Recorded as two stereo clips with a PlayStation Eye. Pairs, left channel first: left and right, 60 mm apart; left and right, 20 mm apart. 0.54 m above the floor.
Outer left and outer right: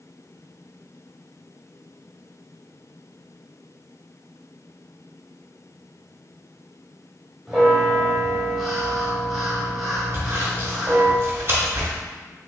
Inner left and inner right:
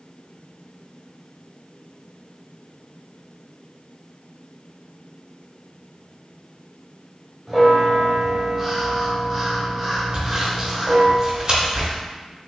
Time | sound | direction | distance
7.5 | a bell | centre (ahead or behind) | 1.3 m
10.1 | sawing | 35° right (ahead or behind) | 1.0 m